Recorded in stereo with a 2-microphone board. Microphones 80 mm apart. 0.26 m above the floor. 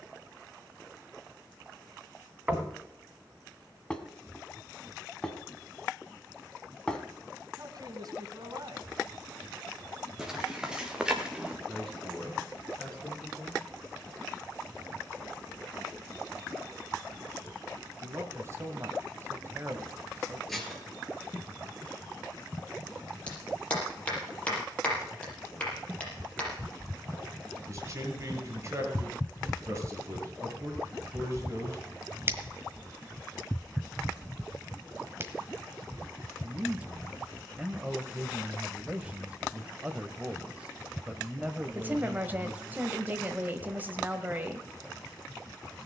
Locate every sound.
2.5 s knocking: 20° right (ahead or behind), 1.8 m
3.9 s dishes clattering: 10° left (ahead or behind), 1.4 m
7.6 s a man speaking: 55° right (ahead or behind), 2.5 m
10.2 s footsteps: 5° right (ahead or behind), 3 m; by 11.6 s 15° right (ahead or behind), 2 m
11.7 s a man speaking: 10° left (ahead or behind), 7 m
18.0 s a man speaking: 35° right (ahead or behind), 1.3 m
20.5 s dishes clattering: centre (ahead or behind), 3 m
23.3 s a clap: 15° left (ahead or behind), 6 m
27.7 s a man speaking: 35° right (ahead or behind), 5 m
32.3 s a finger snap: 30° right (ahead or behind), 1.4 m
36.4 s a man speaking: 15° right (ahead or behind), 0.9 m
41.8 s a woman speaking: 20° right (ahead or behind), 1.2 m